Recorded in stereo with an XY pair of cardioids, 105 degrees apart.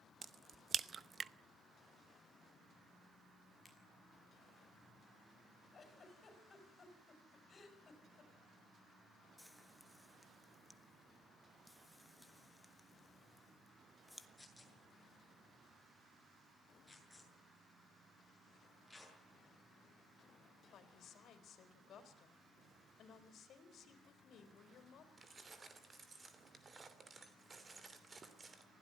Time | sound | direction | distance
0.2 | a crack | 40° right | 0.6 m
3.6 | a finger snap | straight ahead | 6.5 m
5.7 | a giggle | 40° left | 6.5 m
9.4 | frying | 5° left | 1.2 m
14.4 | tearing paper | 5° left | 8 m
20.7 | a woman speaking | 65° left | 4 m
25.2 | keys jangling | 30° right | 3 m